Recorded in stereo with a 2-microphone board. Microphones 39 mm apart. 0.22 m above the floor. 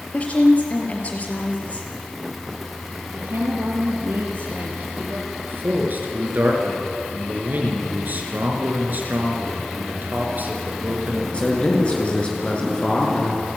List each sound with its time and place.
0.1 s a woman speaking: 40° left (ahead or behind), 4 m
3.1 s a woman speaking: 75° right (ahead or behind), 4 m
5.4 s a man speaking: 55° right (ahead or behind), 4 m
11.3 s a man speaking: 30° left (ahead or behind), 4 m